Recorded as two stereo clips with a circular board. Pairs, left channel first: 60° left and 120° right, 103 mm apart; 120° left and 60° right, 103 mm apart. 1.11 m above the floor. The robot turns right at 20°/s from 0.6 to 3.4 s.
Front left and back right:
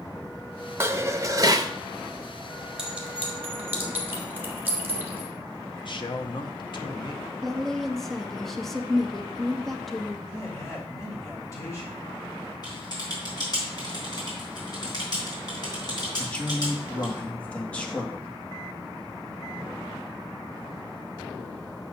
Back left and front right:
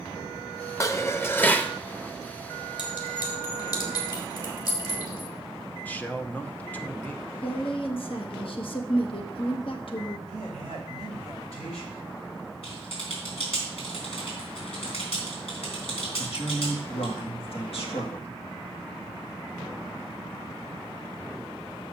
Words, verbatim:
Shall not to me. Slowly and sadly she submitted, moved back to her. I had had many invitations. A German rhyme from Struggle.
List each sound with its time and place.
0.8 s dishes clattering: 175° left, 0.5 m; by 1.7 s 165° right, 0.5 m
2.8 s a clink: 160° left, 2.0 m; by 5.3 s 170° left, 2.0 m
5.8 s a man speaking: 50° left, 0.7 m
7.4 s a woman speaking: 145° left, 1.0 m
10.3 s a man speaking: 120° left, 5 m
12.6 s typing on a keyboard: 105° left, 3.5 m
16.2 s a man speaking: 135° left, 1.8 m